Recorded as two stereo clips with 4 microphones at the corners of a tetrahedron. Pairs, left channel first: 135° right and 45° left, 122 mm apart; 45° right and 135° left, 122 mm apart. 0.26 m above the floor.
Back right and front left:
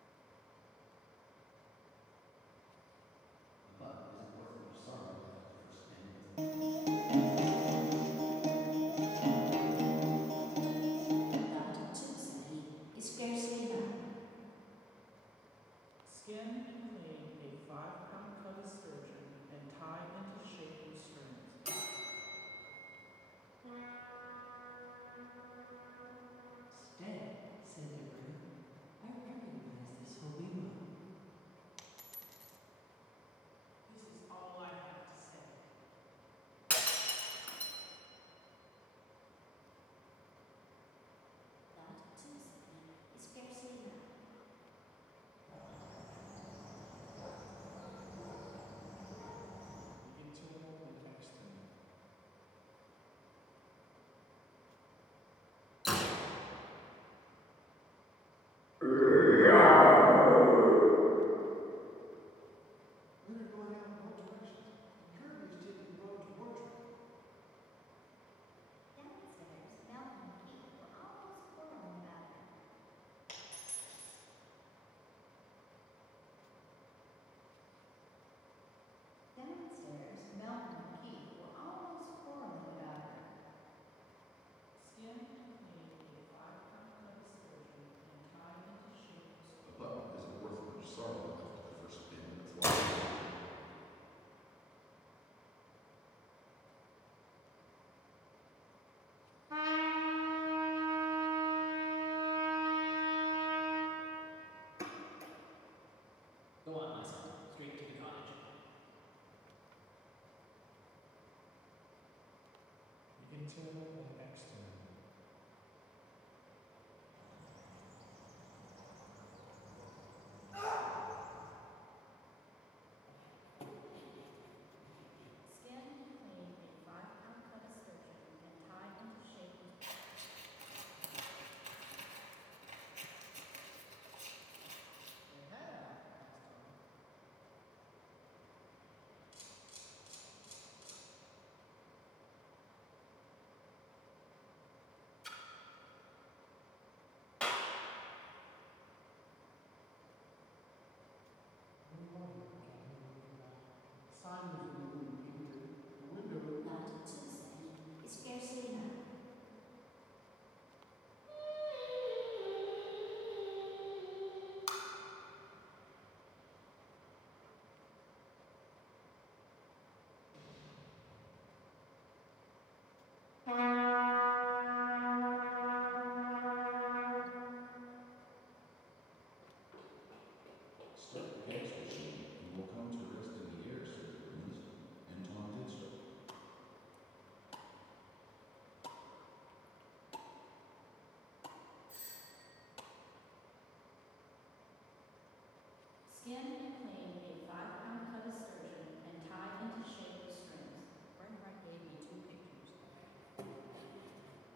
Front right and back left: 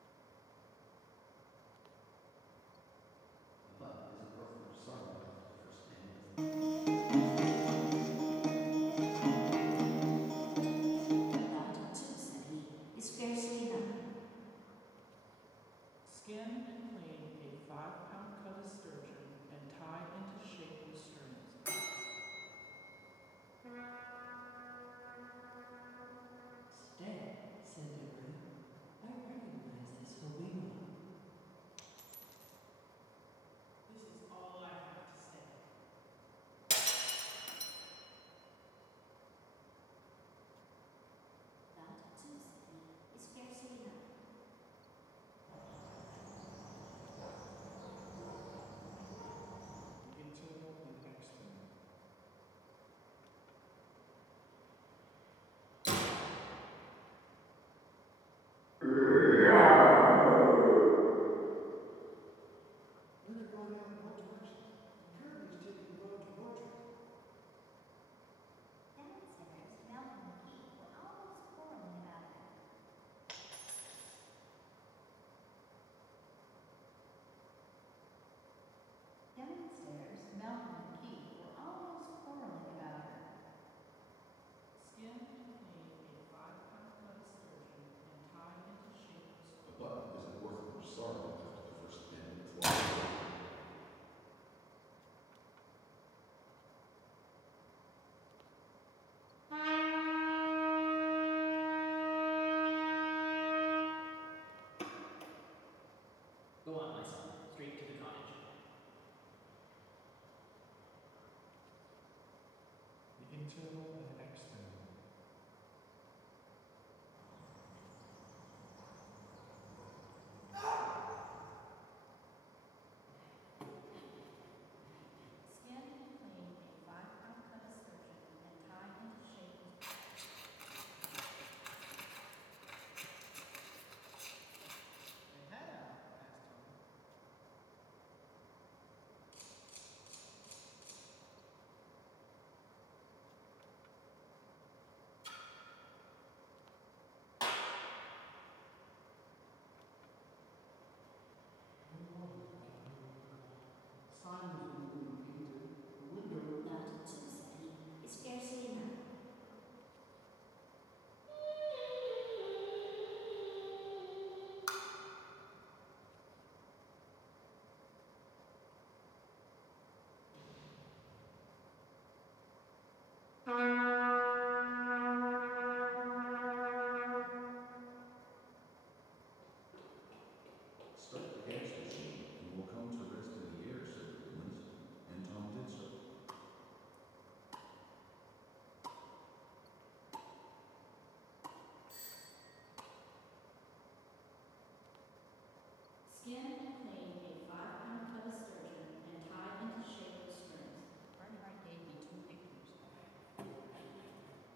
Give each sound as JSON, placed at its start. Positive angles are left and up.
{"t": 3.7, "sound": "a man speaking", "azimuth_deg": -105, "distance_m": 2.0}
{"t": 6.4, "sound": "a guitar", "azimuth_deg": 40, "distance_m": 0.6}
{"t": 11.5, "sound": "a woman speaking", "azimuth_deg": 10, "distance_m": 1.5}
{"t": 16.1, "sound": "a woman speaking", "azimuth_deg": 35, "distance_m": 1.2}
{"t": 21.6, "sound": "a bell", "azimuth_deg": 25, "distance_m": 1.1}
{"t": 23.6, "sound": "a trumpet", "azimuth_deg": 60, "distance_m": 1.1}
{"t": 26.7, "sound": "a woman speaking", "azimuth_deg": -55, "distance_m": 2.5}
{"t": 31.8, "sound": "a dropped coin", "azimuth_deg": -45, "distance_m": 0.6}
{"t": 33.9, "sound": "a woman speaking", "azimuth_deg": 180, "distance_m": 2.0}
{"t": 36.7, "sound": "breaking glass", "azimuth_deg": -60, "distance_m": 0.9}
{"t": 41.7, "sound": "a woman speaking", "azimuth_deg": -175, "distance_m": 1.6}
{"t": 45.5, "sound": "a bird", "azimuth_deg": -60, "distance_m": 2.5}
{"t": 50.0, "sound": "a man speaking", "azimuth_deg": 70, "distance_m": 1.4}
{"t": 55.9, "sound": "a gunshot", "azimuth_deg": 135, "distance_m": 0.7}
{"t": 58.8, "sound": "a scream", "azimuth_deg": -100, "distance_m": 1.0}
{"t": 63.2, "sound": "a man speaking", "azimuth_deg": -35, "distance_m": 2.5}
{"t": 69.0, "sound": "a woman speaking", "azimuth_deg": 170, "distance_m": 1.0}
{"t": 73.3, "sound": "a dropped coin", "azimuth_deg": -140, "distance_m": 1.5}
{"t": 79.4, "sound": "a woman speaking", "azimuth_deg": -150, "distance_m": 1.6}
{"t": 84.8, "sound": "a woman speaking", "azimuth_deg": -135, "distance_m": 2.0}
{"t": 89.6, "sound": "a man speaking", "azimuth_deg": -50, "distance_m": 2.5}
{"t": 92.6, "sound": "a gunshot", "azimuth_deg": -140, "distance_m": 0.5}
{"t": 99.5, "sound": "a trumpet", "azimuth_deg": 100, "distance_m": 1.2}
{"t": 104.8, "sound": "a pop", "azimuth_deg": -20, "distance_m": 1.0}
{"t": 106.7, "sound": "a man speaking", "azimuth_deg": 25, "distance_m": 1.7}
{"t": 113.2, "sound": "a man speaking", "azimuth_deg": 75, "distance_m": 1.2}
{"t": 117.2, "sound": "a bird", "azimuth_deg": 30, "distance_m": 0.9}
{"t": 120.5, "sound": "a shout", "azimuth_deg": 160, "distance_m": 1.2}
{"t": 123.1, "sound": "cutlery clinking", "azimuth_deg": -145, "distance_m": 0.8}
{"t": 125.5, "sound": "a woman speaking", "azimuth_deg": 95, "distance_m": 1.1}
{"t": 129.8, "sound": "scissors", "azimuth_deg": 50, "distance_m": 0.6}
{"t": 135.3, "sound": "a man speaking", "azimuth_deg": 55, "distance_m": 1.1}
{"t": 139.3, "sound": "a camera shutter", "azimuth_deg": 25, "distance_m": 1.8}
{"t": 145.2, "sound": "a splash", "azimuth_deg": 135, "distance_m": 0.9}
{"t": 147.4, "sound": "a clap", "azimuth_deg": -55, "distance_m": 0.9}
{"t": 151.8, "sound": "a man speaking", "azimuth_deg": 105, "distance_m": 1.9}
{"t": 154.1, "sound": "a man speaking", "azimuth_deg": -75, "distance_m": 1.9}
{"t": 156.6, "sound": "a woman speaking", "azimuth_deg": -20, "distance_m": 2.0}
{"t": 161.3, "sound": "singing", "azimuth_deg": -35, "distance_m": 2.5}
{"t": 164.7, "sound": "tapping", "azimuth_deg": -105, "distance_m": 0.8}
{"t": 170.3, "sound": "an explosion", "azimuth_deg": -50, "distance_m": 2.5}
{"t": 173.5, "sound": "a trumpet", "azimuth_deg": -140, "distance_m": 0.7}
{"t": 179.4, "sound": "running footsteps", "azimuth_deg": -60, "distance_m": 2.5}
{"t": 181.0, "sound": "a man speaking", "azimuth_deg": 80, "distance_m": 2.5}
{"t": 186.3, "sound": "a pop", "azimuth_deg": -170, "distance_m": 0.6}
{"t": 191.9, "sound": "a doorbell", "azimuth_deg": 105, "distance_m": 2.0}
{"t": 196.1, "sound": "a woman speaking", "azimuth_deg": -35, "distance_m": 2.5}
{"t": 201.2, "sound": "a woman speaking", "azimuth_deg": -110, "distance_m": 0.9}
{"t": 202.8, "sound": "cutlery clinking", "azimuth_deg": 75, "distance_m": 0.7}